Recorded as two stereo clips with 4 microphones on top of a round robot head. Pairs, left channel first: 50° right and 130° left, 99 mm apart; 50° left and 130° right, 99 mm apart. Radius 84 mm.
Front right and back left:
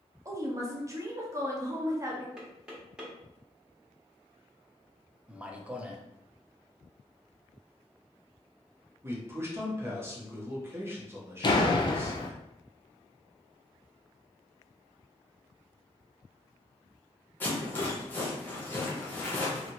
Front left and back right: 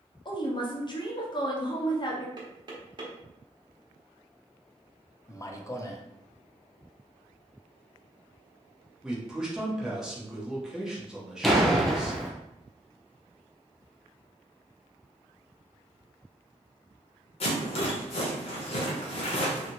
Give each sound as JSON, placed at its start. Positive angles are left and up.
{"t": 0.2, "sound": "a woman speaking", "azimuth_deg": 75, "distance_m": 0.8}
{"t": 2.4, "sound": "knocking", "azimuth_deg": -155, "distance_m": 1.2}
{"t": 5.3, "sound": "a man speaking", "azimuth_deg": 60, "distance_m": 0.6}
{"t": 9.0, "sound": "a man speaking", "azimuth_deg": 155, "distance_m": 1.0}
{"t": 11.4, "sound": "a door slam", "azimuth_deg": -35, "distance_m": 0.6}
{"t": 17.4, "sound": "a rattle", "azimuth_deg": 20, "distance_m": 0.8}